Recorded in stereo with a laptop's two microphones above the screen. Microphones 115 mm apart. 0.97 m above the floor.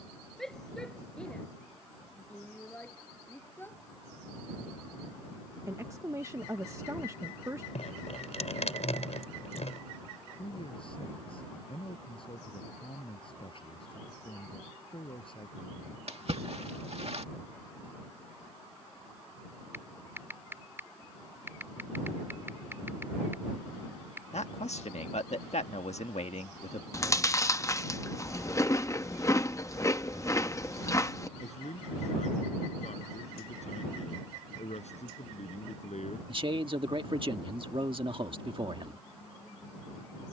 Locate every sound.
0.4 s a shout: 5° left (ahead or behind); by 3.8 s 20° left (ahead or behind)
5.7 s a woman speaking: 30° right (ahead or behind)
7.8 s dripping: 75° left (ahead or behind)
10.3 s a man speaking: 50° left (ahead or behind)
16.1 s a splash: 65° right (ahead or behind)
19.7 s typing on a keyboard: 20° right (ahead or behind)
24.3 s a man speaking: 75° left (ahead or behind)
26.9 s chewing: 30° left (ahead or behind)
31.4 s a man speaking: 80° left
36.3 s a man speaking: 50° right (ahead or behind)